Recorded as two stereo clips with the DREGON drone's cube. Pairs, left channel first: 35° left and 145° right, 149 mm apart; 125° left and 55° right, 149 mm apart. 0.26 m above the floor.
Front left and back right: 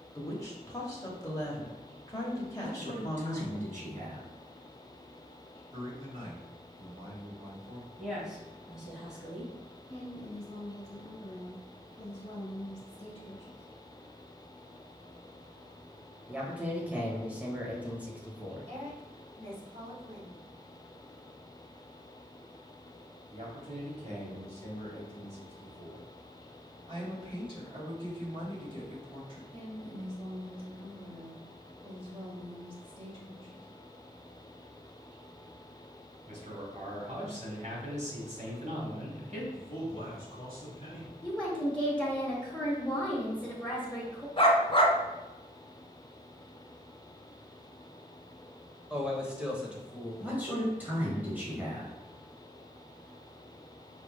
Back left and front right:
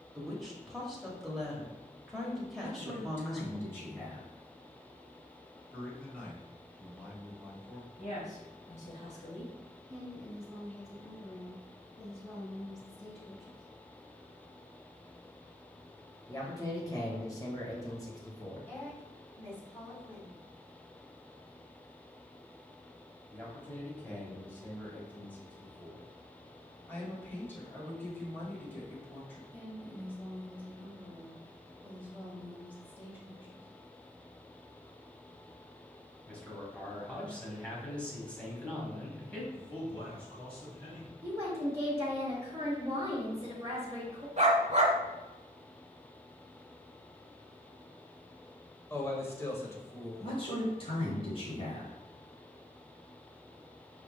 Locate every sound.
0.1 s a woman speaking: 35° left, 1.0 m
2.6 s a man speaking: 165° right, 2 m
5.7 s a man speaking: 160° right, 1.9 m
8.0 s a woman speaking: 130° left, 2 m
9.9 s a woman speaking: 40° left, 1.2 m
16.3 s a man speaking: 145° left, 1.1 m
18.7 s a woman speaking: 165° right, 2 m
23.3 s a man speaking: 160° right, 1.7 m
26.9 s a woman speaking: 165° right, 1.8 m
29.5 s a woman speaking: 125° right, 1.7 m
36.3 s a man speaking: 155° right, 1.7 m
39.5 s a man speaking: 75° left, 1.5 m
41.2 s a woman speaking: 35° right, 1.1 m
44.4 s a dog barking: 15° right, 0.8 m
48.9 s a man speaking: 145° left, 0.9 m
50.2 s a man speaking: 145° left, 1.3 m